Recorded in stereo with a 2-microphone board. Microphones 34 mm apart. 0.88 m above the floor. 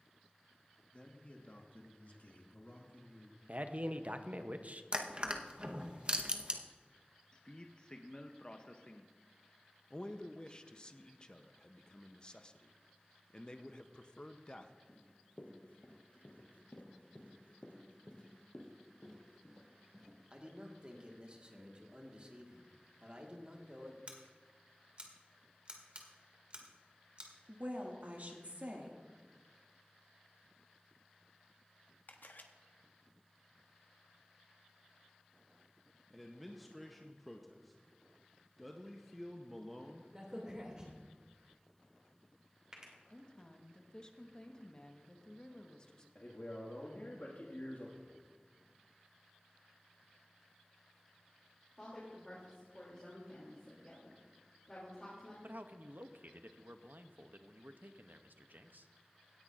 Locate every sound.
0.9 s a man speaking: 30° left (ahead or behind), 1.0 m; by 3.4 s 60° left (ahead or behind), 2.0 m
3.5 s a man speaking: 45° right (ahead or behind), 0.6 m
4.9 s crushing: 30° right (ahead or behind), 0.8 m
7.3 s a man speaking: 30° left (ahead or behind), 0.5 m
9.9 s a man speaking: 30° left (ahead or behind), 0.6 m
14.9 s running footsteps: 60° left (ahead or behind), 1.9 m; by 20.2 s 15° left (ahead or behind), 3 m
20.3 s a man speaking: 30° right (ahead or behind), 1.5 m
24.1 s scissors: 30° right (ahead or behind), 1.7 m
27.5 s a woman speaking: 50° right (ahead or behind), 1.8 m
32.1 s a camera shutter: 65° left (ahead or behind), 0.9 m
36.1 s a man speaking: 5° left (ahead or behind), 0.7 m
40.1 s a crack: 25° right (ahead or behind), 2.5 m
43.1 s a woman speaking: 25° left (ahead or behind), 1.0 m
46.1 s a man speaking: 60° left (ahead or behind), 1.6 m
51.8 s a woman speaking: 20° left (ahead or behind), 2.5 m
55.4 s a man speaking: 60° right (ahead or behind), 0.6 m